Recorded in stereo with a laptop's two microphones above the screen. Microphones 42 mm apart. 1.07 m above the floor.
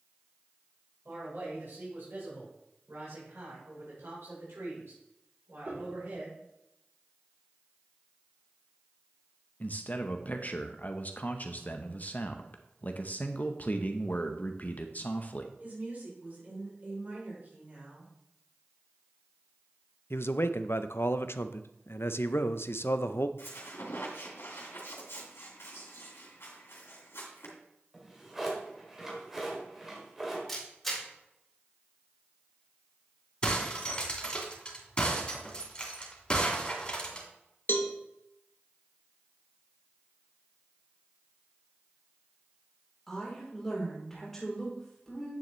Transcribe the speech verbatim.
Far away, the sea was visible, rising high over the tops of the trees, while overhead, Instead of a picture, I was conscious then of a sound, like a single pleading word repeated softly. His music was in a minor key now. He was awakened by the call of a trumpet, and as he rose, he saw the whole... I have learned how to look through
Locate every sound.
1.1 s a man speaking: 55° right (ahead or behind), 5 m; by 6.4 s 75° right (ahead or behind), 4 m
5.7 s a piano: 50° right (ahead or behind), 4.5 m
9.6 s a man speaking: 45° left (ahead or behind), 0.8 m
15.6 s a woman speaking: 45° right (ahead or behind), 3.5 m
20.1 s a man speaking: 75° left (ahead or behind), 0.5 m
23.4 s a squeak: 75° left (ahead or behind), 2.5 m
27.9 s a drawer: 10° right (ahead or behind), 2 m
30.5 s a camera shutter: 5° left (ahead or behind), 4 m
33.4 s breaking glass: 25° left (ahead or behind), 2.5 m
37.7 s a cowbell: 60° left (ahead or behind), 1.0 m
43.1 s a woman speaking: 5° left (ahead or behind), 3.5 m